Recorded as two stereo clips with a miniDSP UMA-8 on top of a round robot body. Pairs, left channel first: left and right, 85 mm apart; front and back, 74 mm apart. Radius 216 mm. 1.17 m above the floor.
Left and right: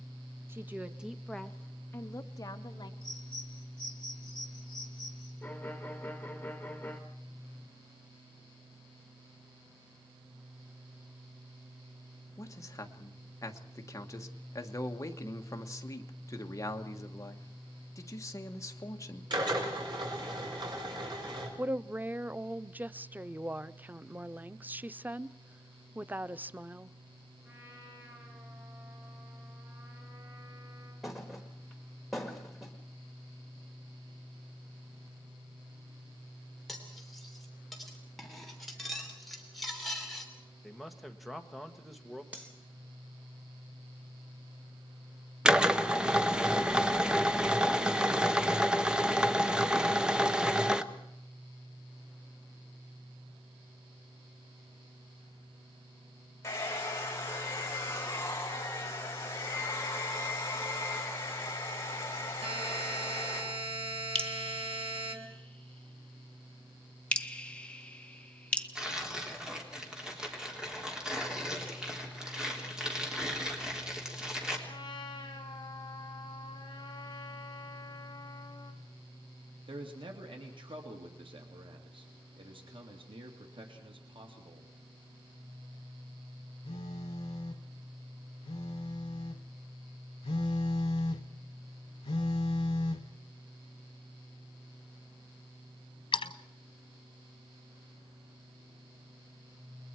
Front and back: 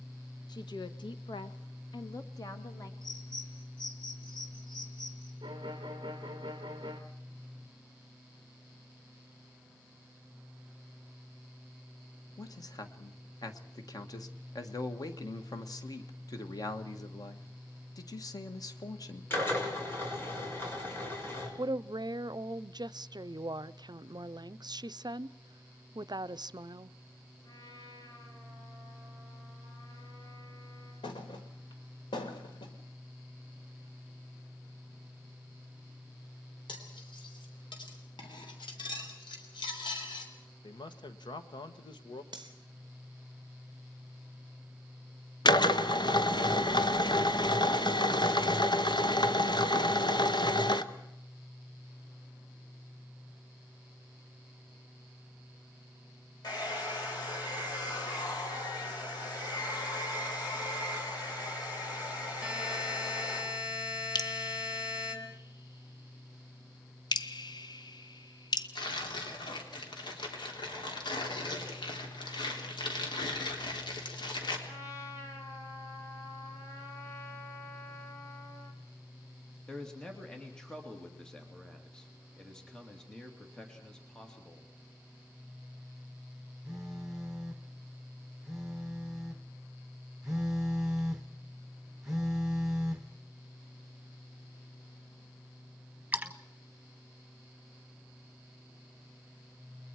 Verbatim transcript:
She drew a deep breath and looked down the length. "What has happened?" asked the Countess, as though awakening from a sleep to the realities of life. "Did you say a misfortune?" "What a rare old jester you are, Count Marlanx," she said, without a smile. They must have dropped onto this world. There is never any trouble with this apparatus. It has come as near perfection as possible.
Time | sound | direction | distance
0.5 | a woman speaking | 25° right | 1.2 m
3.0 | a bird | 10° left | 1.2 m
5.4 | a violin | 165° left | 0.5 m
12.4 | a man speaking | 35° left | 1.6 m
19.3 | a drill | 60° right | 6 m
21.6 | a woman speaking | 160° right | 0.6 m
27.4 | a trumpet | 25° right | 5.5 m
31.0 | a thud | straight ahead | 1.4 m
36.7 | cutlery clinking | straight ahead | 3.5 m
40.6 | a man speaking | straight ahead | 1.5 m
42.3 | cutlery clinking | 165° right | 0.6 m
45.5 | a drill | 10° right | 1.1 m
56.4 | a hair dryer | 30° left | 4.5 m
62.4 | a buzzer | 105° right | 3 m
64.2 | dripping | 15° left | 1.4 m
68.8 | tearing paper | 10° right | 3.5 m
74.7 | a trumpet | 50° left | 1.6 m
79.7 | a man speaking | 80° right | 2.5 m
86.7 | a phone buzzing | 95° left | 0.6 m
96.1 | a splash | 105° left | 0.9 m